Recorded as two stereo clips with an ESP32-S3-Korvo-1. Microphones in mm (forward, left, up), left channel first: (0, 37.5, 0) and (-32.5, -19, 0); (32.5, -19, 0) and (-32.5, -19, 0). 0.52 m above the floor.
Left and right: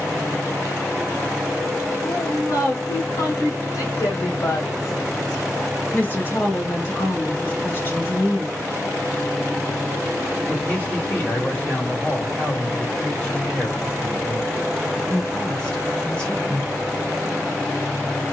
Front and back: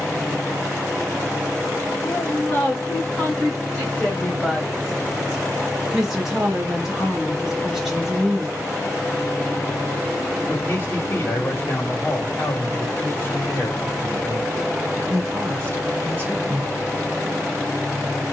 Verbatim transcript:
Love, you contradict everybody. Mister Toller went on with his questions immediately. With hasty feet, I rushed down the hall, out into the streets and air. And passed, answered me.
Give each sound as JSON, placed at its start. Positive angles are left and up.
{"t": 2.0, "sound": "a woman speaking", "azimuth_deg": 55, "distance_m": 1.2}
{"t": 5.9, "sound": "a woman speaking", "azimuth_deg": 100, "distance_m": 1.5}
{"t": 10.5, "sound": "a man speaking", "azimuth_deg": 10, "distance_m": 1.6}
{"t": 15.1, "sound": "a woman speaking", "azimuth_deg": 125, "distance_m": 3.0}